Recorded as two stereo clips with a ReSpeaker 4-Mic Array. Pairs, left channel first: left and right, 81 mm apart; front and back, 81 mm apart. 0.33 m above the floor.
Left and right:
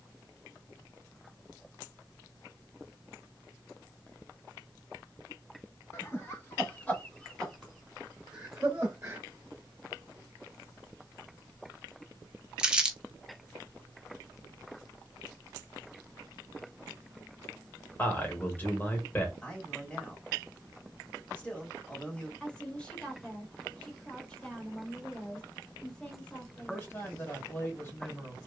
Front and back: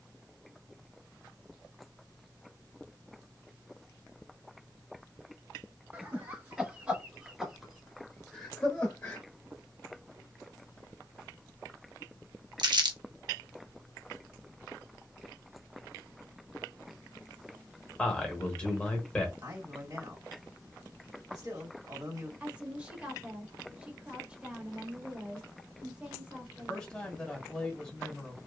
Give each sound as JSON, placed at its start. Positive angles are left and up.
{"t": 5.9, "sound": "laughter", "azimuth_deg": 130, "distance_m": 1.4}
{"t": 12.6, "sound": "crumpling", "azimuth_deg": -170, "distance_m": 0.6}
{"t": 18.0, "sound": "a man speaking", "azimuth_deg": 55, "distance_m": 0.9}
{"t": 19.4, "sound": "a man speaking", "azimuth_deg": 160, "distance_m": 1.4}
{"t": 22.4, "sound": "a woman speaking", "azimuth_deg": 145, "distance_m": 1.1}
{"t": 26.6, "sound": "a man speaking", "azimuth_deg": 70, "distance_m": 1.7}